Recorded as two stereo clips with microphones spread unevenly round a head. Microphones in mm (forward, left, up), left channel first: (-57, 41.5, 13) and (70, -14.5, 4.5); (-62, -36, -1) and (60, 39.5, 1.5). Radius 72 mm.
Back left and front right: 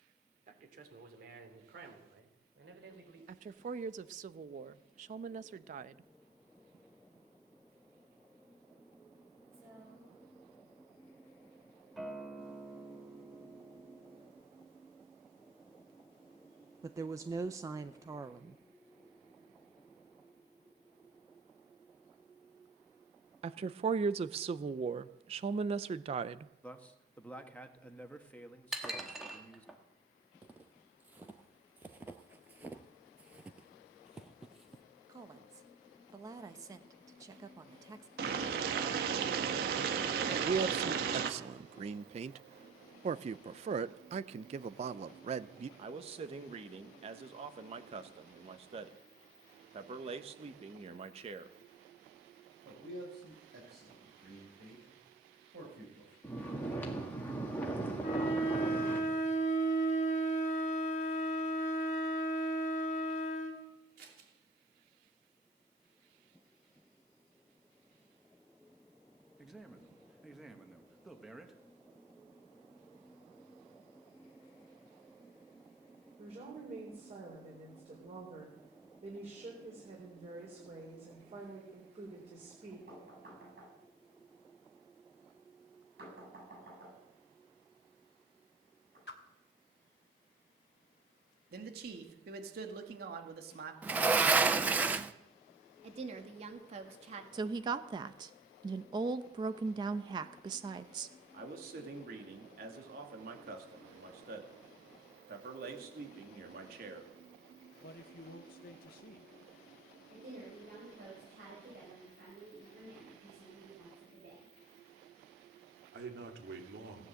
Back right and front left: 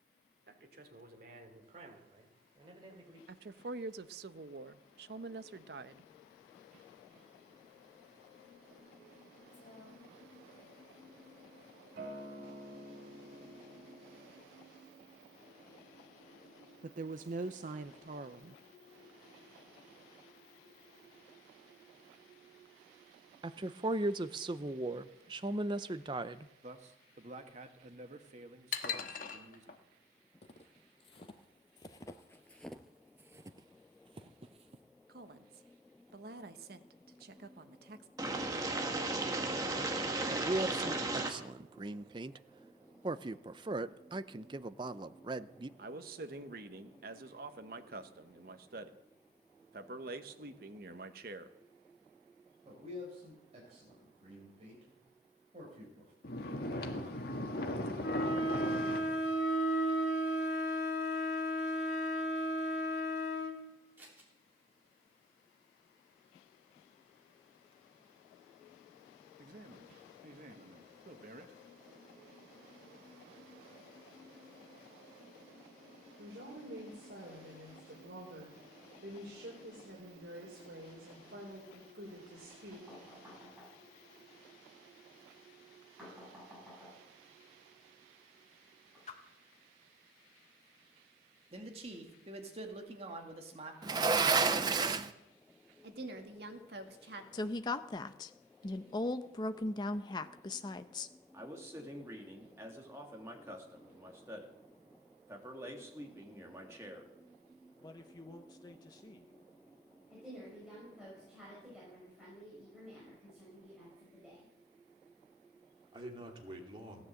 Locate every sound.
0.5 s a man speaking: 10° left, 2.5 m; by 3.2 s 35° right, 4 m
3.3 s a woman speaking: 10° left, 0.7 m
9.5 s a woman speaking: 95° right, 7.5 m
12.0 s a guitar: 60° left, 2.5 m
16.8 s a woman speaking: 35° left, 0.6 m
23.4 s a woman speaking: 15° right, 0.6 m
26.6 s a man speaking: 75° left, 1.5 m
28.7 s dishes clattering: 110° right, 1.3 m
30.4 s footsteps: 105° right, 2 m; by 34.8 s 65° left, 1.7 m
35.1 s a woman speaking: 40° left, 1.2 m
38.2 s boiling: 35° right, 1.5 m
40.3 s a man speaking: 20° right, 0.6 m
45.8 s a man speaking: 15° left, 1.2 m
52.6 s a man speaking: 20° right, 4 m
56.2 s snoring: 125° right, 2.0 m
58.0 s a flute: 160° right, 2 m
64.0 s scissors: 45° right, 3 m
69.4 s a man speaking: 65° left, 1.5 m
76.2 s a woman speaking: 20° left, 4 m
82.9 s knocking: 55° right, 8.5 m
89.1 s a whoosh: 170° left, 1.2 m
91.5 s a man speaking: 20° right, 1.9 m
93.8 s a sliding door: 30° left, 0.6 m
95.8 s a woman speaking: 15° left, 2 m
97.3 s a woman speaking: 85° right, 0.7 m
101.3 s a man speaking: 40° right, 2.5 m
107.8 s a man speaking: 150° left, 0.8 m
110.1 s a woman speaking: 55° right, 5.5 m
115.9 s a man speaking: 25° right, 2.5 m